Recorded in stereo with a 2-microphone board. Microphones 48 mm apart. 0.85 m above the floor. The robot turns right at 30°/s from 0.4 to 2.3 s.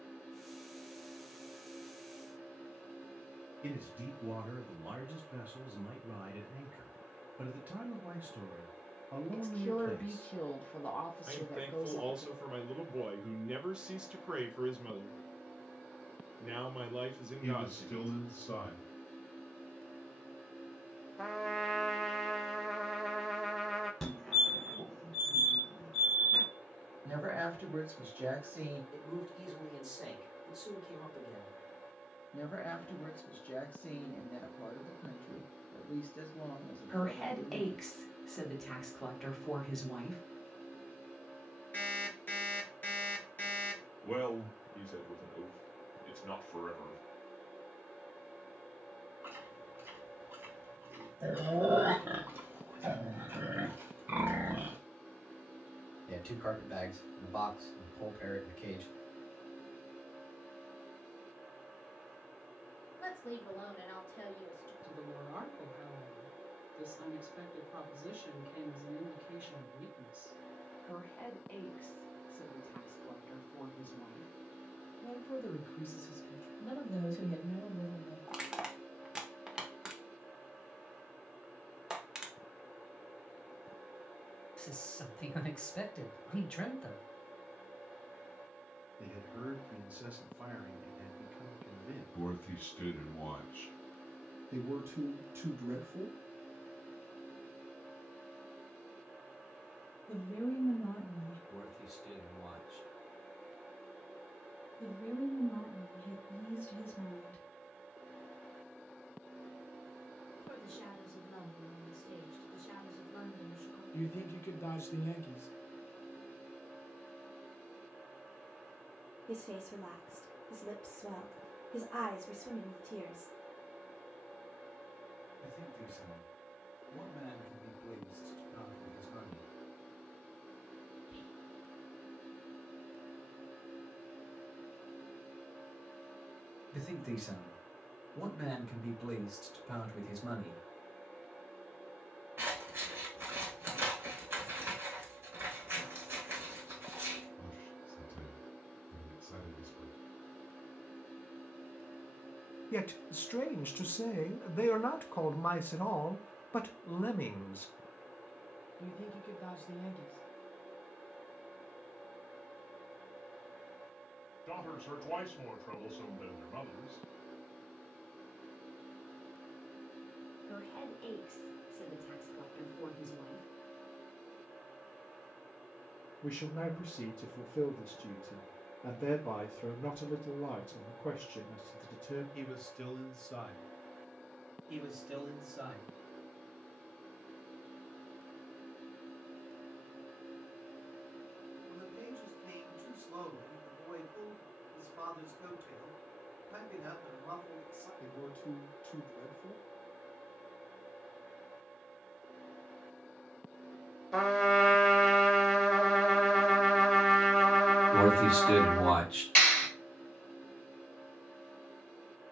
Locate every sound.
3.6 s a man speaking: 40° right (ahead or behind), 0.6 m
9.3 s a woman speaking: 35° left (ahead or behind), 0.8 m
11.3 s a man speaking: 20° right (ahead or behind), 0.6 m
17.4 s a man speaking: 40° left (ahead or behind), 1.2 m
21.2 s a trumpet: centre (ahead or behind), 0.6 m
24.0 s a fire alarm: 5° left (ahead or behind), 1.4 m
27.0 s a woman speaking: 40° right (ahead or behind), 1.6 m
28.9 s a man speaking: 10° right (ahead or behind), 2 m
32.3 s a woman speaking: 30° left (ahead or behind), 0.7 m
36.9 s a woman speaking: 5° left (ahead or behind), 1.0 m
41.7 s an alarm clock: 40° left (ahead or behind), 1.0 m
44.0 s a man speaking: 25° left (ahead or behind), 1.3 m
49.2 s chewing: 55° right (ahead or behind), 0.8 m
56.1 s a man speaking: 20° left (ahead or behind), 2.5 m
63.0 s a woman speaking: 50° left (ahead or behind), 1.6 m
64.8 s a woman speaking: 25° right (ahead or behind), 1.7 m
70.8 s a woman speaking: 35° left (ahead or behind), 1.2 m
75.0 s a woman speaking: 50° left (ahead or behind), 0.8 m
76.6 s a woman speaking: 15° left (ahead or behind), 2.5 m
78.3 s crushing: 15° right (ahead or behind), 0.7 m
84.6 s a man speaking: 25° left (ahead or behind), 0.8 m
89.0 s a man speaking: 35° right (ahead or behind), 1.1 m
92.1 s a man speaking: 50° left (ahead or behind), 1.3 m
94.5 s a man speaking: 65° right (ahead or behind), 1.1 m
100.1 s a woman speaking: 55° left (ahead or behind), 1.1 m
101.5 s a man speaking: 5° left (ahead or behind), 2.5 m
104.8 s a woman speaking: 45° left (ahead or behind), 2.5 m
110.4 s a woman speaking: 10° left (ahead or behind), 2.5 m
113.9 s a man speaking: 60° left (ahead or behind), 0.7 m
119.3 s a woman speaking: 15° left (ahead or behind), 1.3 m
125.4 s a man speaking: 40° left (ahead or behind), 2.5 m
131.1 s whispering: 5° right (ahead or behind), 3 m
136.7 s a man speaking: 5° right (ahead or behind), 1.4 m
142.4 s scissors: 55° right (ahead or behind), 1.1 m
147.4 s a man speaking: 35° left (ahead or behind), 2.5 m
152.7 s a man speaking: 40° left (ahead or behind), 0.5 m
158.8 s a man speaking: 30° left (ahead or behind), 0.5 m
164.5 s a man speaking: 20° left (ahead or behind), 2 m
170.5 s a woman speaking: 30° left (ahead or behind), 1.1 m
176.2 s a man speaking: 30° left (ahead or behind), 0.9 m
182.3 s a man speaking: 10° left (ahead or behind), 0.9 m
184.7 s a man speaking: 15° right (ahead or behind), 1.6 m
191.7 s a man speaking: 50° right (ahead or behind), 1.5 m
198.0 s a man speaking: 30° left (ahead or behind), 0.7 m
204.1 s a trumpet: 5° left (ahead or behind), 0.7 m
207.9 s a man speaking: 15° left (ahead or behind), 1.7 m
209.3 s a clap: 25° left (ahead or behind), 2.5 m